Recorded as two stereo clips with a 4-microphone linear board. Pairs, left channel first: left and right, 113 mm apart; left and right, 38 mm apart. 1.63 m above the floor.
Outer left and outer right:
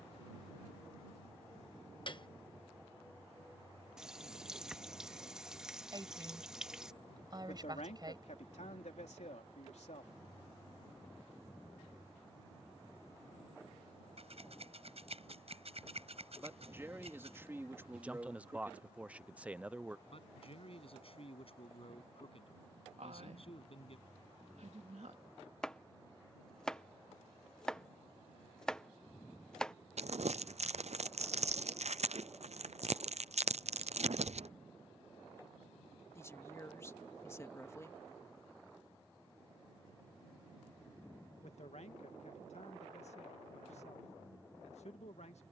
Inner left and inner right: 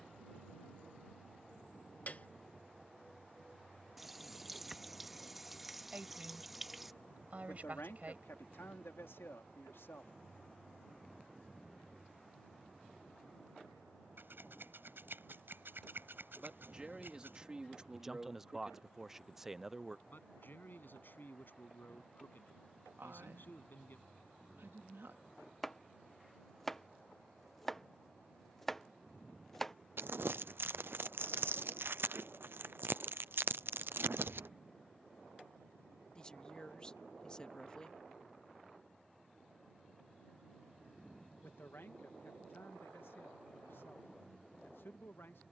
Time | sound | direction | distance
2.1 | a piano | 45° left (ahead or behind) | ?
4.0 | a running tap | 5° right (ahead or behind) | ?
5.9 | a woman speaking | 35° right (ahead or behind) | ?
7.5 | a man speaking | 80° left | ?
14.2 | scissors | 60° right (ahead or behind) | ?
16.4 | a man speaking | 20° right (ahead or behind) | ?
17.9 | a man speaking | 10° right (ahead or behind) | ?
20.1 | a man speaking | 55° left (ahead or behind) | ?
23.0 | a woman speaking | 80° right | ?
25.6 | chopping | 5° left (ahead or behind) | ?
30.0 | crumpling | 70° right (ahead or behind) | ?
36.1 | a woman speaking | 25° left (ahead or behind) | ?
41.4 | a man speaking | 75° left (ahead or behind) | ?